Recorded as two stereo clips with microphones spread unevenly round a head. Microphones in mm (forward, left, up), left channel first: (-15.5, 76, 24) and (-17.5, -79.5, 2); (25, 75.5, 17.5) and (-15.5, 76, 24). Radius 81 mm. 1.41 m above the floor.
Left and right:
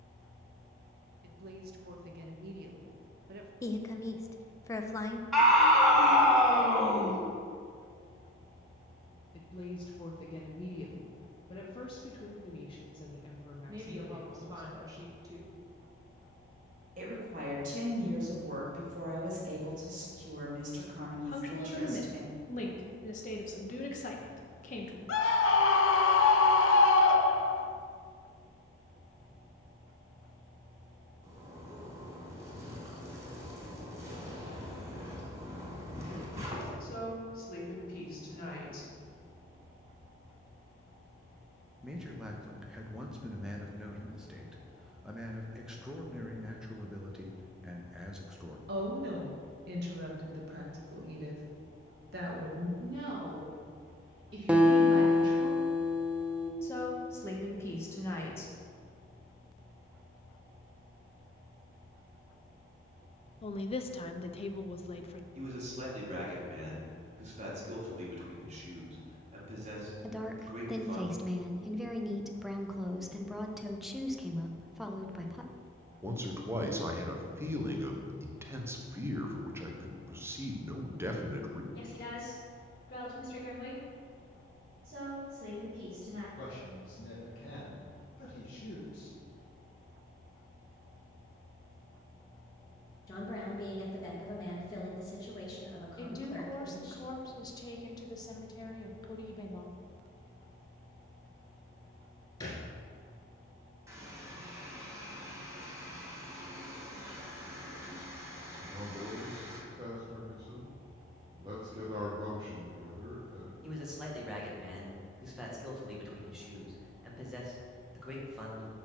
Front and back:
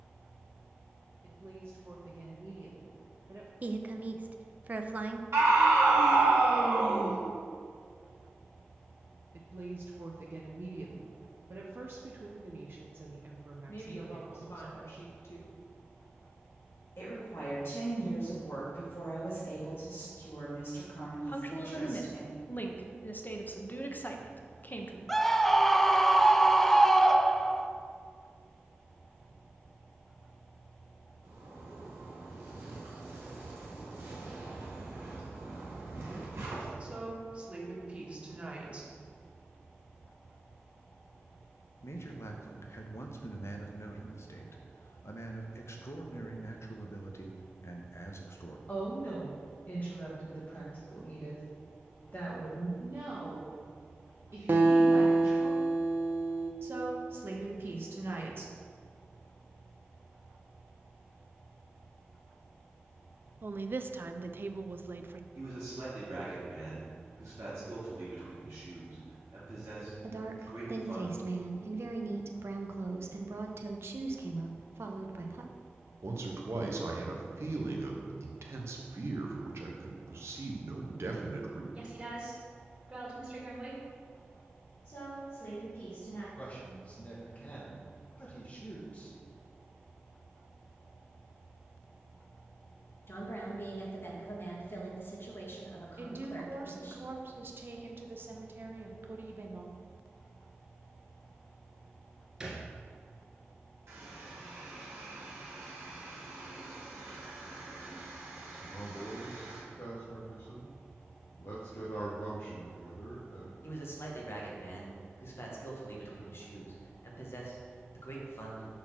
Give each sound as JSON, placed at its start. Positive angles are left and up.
{"t": 1.2, "sound": "a woman speaking", "azimuth_deg": -115, "distance_m": 0.9}
{"t": 3.6, "sound": "a woman speaking", "azimuth_deg": 150, "distance_m": 0.6}
{"t": 5.3, "sound": "a scream", "azimuth_deg": 180, "distance_m": 2.5}
{"t": 9.3, "sound": "a woman speaking", "azimuth_deg": 150, "distance_m": 0.8}
{"t": 13.7, "sound": "a woman speaking", "azimuth_deg": -20, "distance_m": 1.4}
{"t": 17.0, "sound": "a woman speaking", "azimuth_deg": -45, "distance_m": 2.0}
{"t": 21.3, "sound": "a woman speaking", "azimuth_deg": 45, "distance_m": 1.0}
{"t": 25.1, "sound": "a scream", "azimuth_deg": 85, "distance_m": 0.7}
{"t": 31.2, "sound": "a zipper", "azimuth_deg": -160, "distance_m": 3.0}
{"t": 36.8, "sound": "a woman speaking", "azimuth_deg": 120, "distance_m": 2.0}
{"t": 41.8, "sound": "a man speaking", "azimuth_deg": 0, "distance_m": 0.8}
{"t": 48.7, "sound": "a woman speaking", "azimuth_deg": -65, "distance_m": 1.6}
{"t": 52.8, "sound": "a woman speaking", "azimuth_deg": -150, "distance_m": 1.8}
{"t": 54.5, "sound": "a guitar", "azimuth_deg": 180, "distance_m": 0.6}
{"t": 56.6, "sound": "a woman speaking", "azimuth_deg": 160, "distance_m": 1.1}
{"t": 63.4, "sound": "a woman speaking", "azimuth_deg": 145, "distance_m": 0.6}
{"t": 65.3, "sound": "a man speaking", "azimuth_deg": -140, "distance_m": 2.0}
{"t": 70.0, "sound": "a woman speaking", "azimuth_deg": 180, "distance_m": 0.7}
{"t": 76.0, "sound": "a man speaking", "azimuth_deg": -160, "distance_m": 0.9}
{"t": 81.7, "sound": "a woman speaking", "azimuth_deg": 115, "distance_m": 2.0}
{"t": 84.8, "sound": "a woman speaking", "azimuth_deg": -55, "distance_m": 1.7}
{"t": 86.3, "sound": "a man speaking", "azimuth_deg": 45, "distance_m": 1.4}
{"t": 93.1, "sound": "a woman speaking", "azimuth_deg": 20, "distance_m": 1.9}
{"t": 96.0, "sound": "a woman speaking", "azimuth_deg": 155, "distance_m": 0.9}
{"t": 102.4, "sound": "a thud", "azimuth_deg": 135, "distance_m": 1.8}
{"t": 103.9, "sound": "a running tap", "azimuth_deg": -165, "distance_m": 1.7}
{"t": 108.6, "sound": "a man speaking", "azimuth_deg": -25, "distance_m": 1.0}
{"t": 113.6, "sound": "a man speaking", "azimuth_deg": -5, "distance_m": 1.4}